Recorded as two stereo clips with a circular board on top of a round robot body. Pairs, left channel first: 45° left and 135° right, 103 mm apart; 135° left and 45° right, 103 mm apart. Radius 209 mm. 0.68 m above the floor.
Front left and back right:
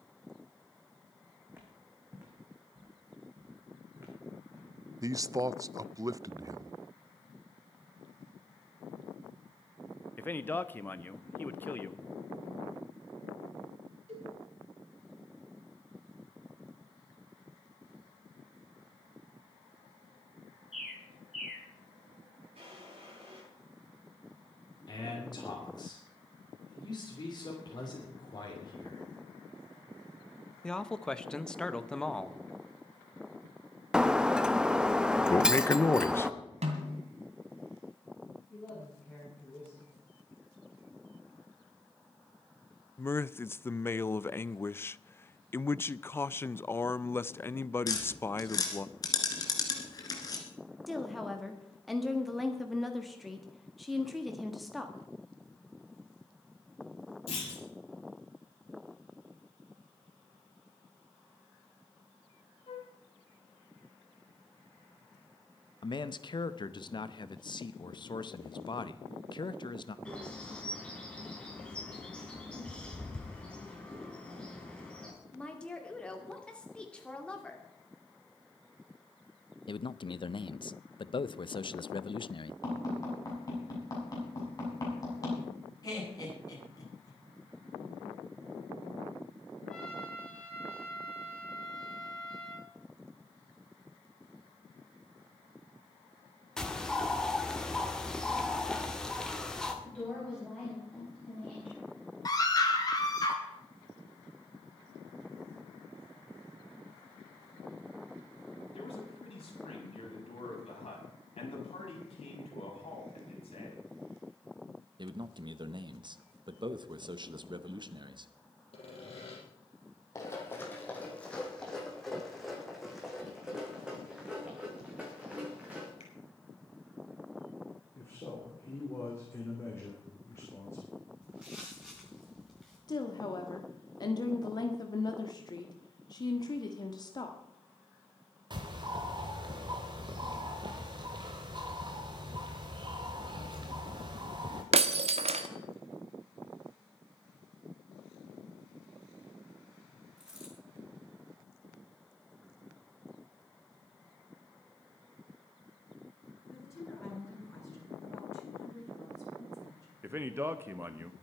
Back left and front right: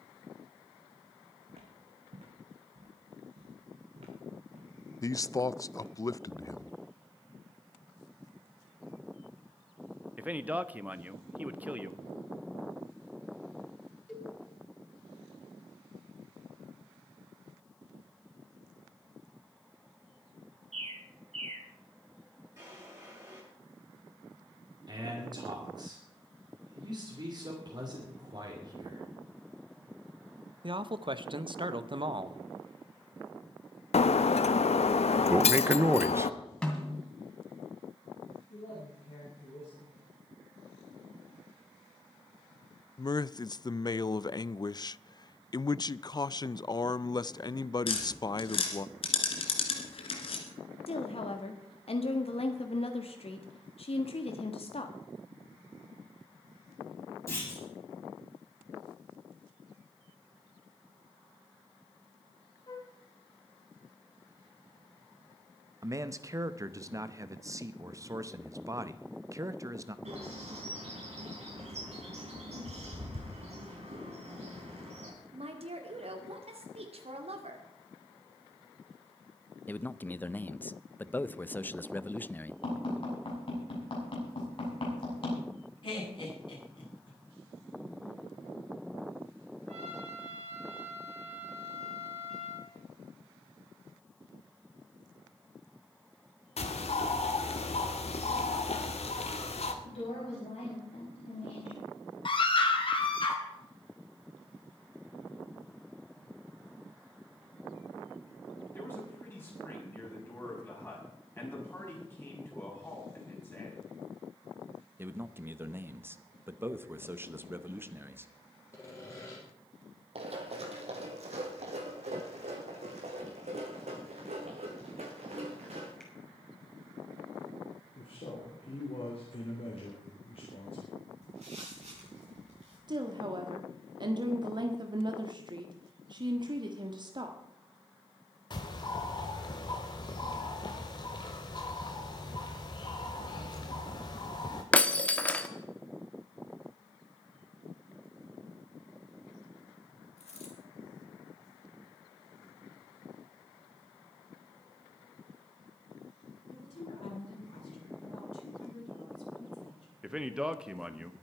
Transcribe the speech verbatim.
These thoughts uplifted him. If any dog came on you, he would kill you. And talks. It used to be so pleasant and quiet here. The awful question startled them all. Don't make a noise. Mirth is the mail of anguish, in which it cautions arm lest anybody spy the blood. Still, however, and during the length of another street, she entreated him to stop. A man's character does not have its seat or source in his body. Character is not... My dear Udo, what a speech for a lover. They would not give me their names, but both were socialist revolutionary. They would not give me their names, but both were socialist revolutionaries. If so, he was in a measure responsible. Still, however, and during the length of another street, she entreated him to stop. If any dog came on you,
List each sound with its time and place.
1.5 s footsteps: 65° right, 3 m; by 5.9 s 70° right, 5 m
5.0 s a man speaking: straight behind, 0.6 m
10.2 s a man speaking: 5° left, 1.0 m
14.1 s a cowbell: 125° right, 4.5 m
20.7 s a bird: 50° right, 6 m
22.6 s a drawer: 105° right, 8 m
24.9 s a man speaking: straight ahead, 3 m
30.6 s a man speaking: 35° right, 1.1 m
33.9 s breaking glass: 145° left, 0.7 m
35.3 s a man speaking: straight ahead, 0.9 m
36.6 s a snare drum: 145° right, 2.5 m
38.5 s a man speaking: 115° left, 6 m
43.0 s a man speaking: 105° left, 0.6 m
47.9 s tapping: 100° left, 1.8 m
50.9 s a woman speaking: 135° left, 1.8 m
57.3 s a clunk: 70° left, 8 m
62.7 s a flute: 80° left, 1.1 m
65.8 s a man speaking: 10° left, 1.0 m
70.0 s a bird: 35° right, 6 m
75.3 s a woman speaking: 35° right, 2.5 m
79.7 s a man speaking: 65° left, 0.7 m
82.6 s tapping: 100° left, 6.5 m
85.8 s laughter: 100° left, 9 m
89.7 s a trumpet: 40° right, 5.5 m
96.6 s a bird: 130° left, 1.9 m
99.8 s a woman speaking: 125° left, 5.5 m
102.2 s a scream: 100° left, 3.5 m
108.7 s a man speaking: 65° left, 7 m
115.0 s a man speaking: 110° right, 1.2 m
118.7 s sawing: 70° left, 6 m
120.2 s running footsteps: 15° right, 2 m; by 125.9 s 60° right, 5 m
126.0 s a finger snap: 50° left, 6 m
128.0 s a man speaking: 110° left, 3.5 m
131.2 s footsteps: 55° right, 7 m; by 132.8 s 40° right, 6.5 m
132.9 s a woman speaking: straight ahead, 1.5 m
138.5 s a bird: straight behind, 0.6 m
144.7 s breaking glass: 150° right, 0.9 m
150.2 s a dropped coin: 140° left, 5 m
156.5 s a woman speaking: 110° left, 9.5 m
160.0 s a man speaking: 115° right, 1.2 m